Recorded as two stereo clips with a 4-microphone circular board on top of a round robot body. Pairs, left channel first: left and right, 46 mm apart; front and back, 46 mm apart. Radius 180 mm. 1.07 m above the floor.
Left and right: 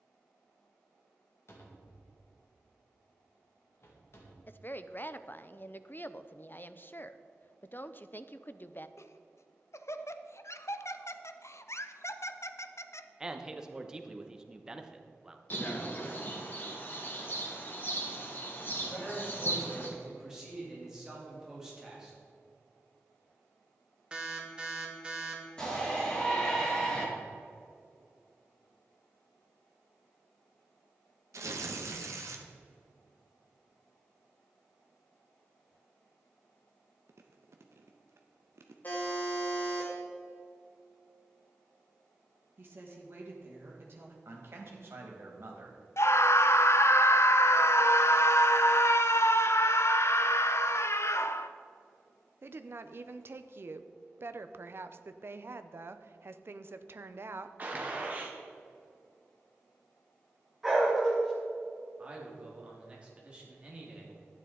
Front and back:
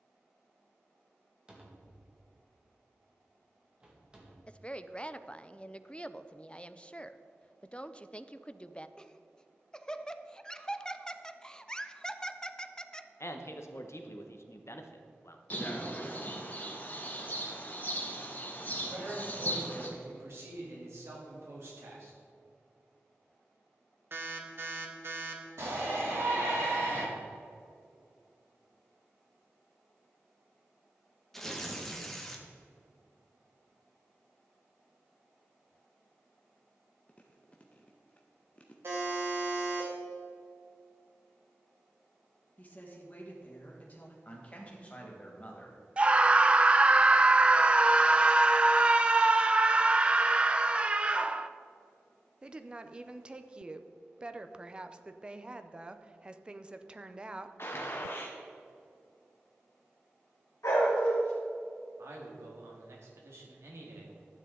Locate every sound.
1.5 s a cupboard door: 110° left, 2 m
4.5 s a woman speaking: 60° left, 0.7 m
9.0 s laughter: 75° left, 0.7 m
13.2 s a man speaking: 15° right, 1.1 m
15.5 s a bird: 50° left, 1.9 m
18.9 s a man speaking: 165° right, 3 m
24.1 s an alarm: 160° right, 1.8 m
25.6 s a shout: 165° left, 4 m
31.3 s tearing paper: 85° right, 1.1 m
37.1 s chewing: 65° right, 0.5 m
38.8 s a buzzer: 145° left, 1.4 m
42.6 s a woman speaking: 50° right, 1.8 m
44.2 s a man speaking: 60° right, 2.5 m
46.0 s a scream: 115° left, 0.6 m
52.4 s a woman speaking: 115° right, 0.8 m
57.6 s a gunshot: 35° right, 1.5 m
60.6 s a dog barking: 5° right, 0.9 m
62.0 s a man speaking: 155° right, 2 m